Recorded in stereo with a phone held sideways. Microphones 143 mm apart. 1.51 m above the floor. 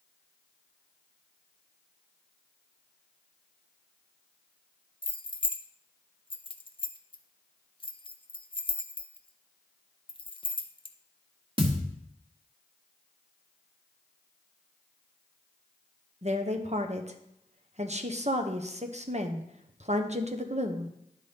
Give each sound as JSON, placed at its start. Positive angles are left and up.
{"t": 5.0, "sound": "keys jangling", "side_deg": 35, "distance_m": 0.6}
{"t": 11.6, "sound": "a thud", "side_deg": -40, "distance_m": 1.3}
{"t": 16.2, "sound": "a woman speaking", "side_deg": -50, "distance_m": 0.8}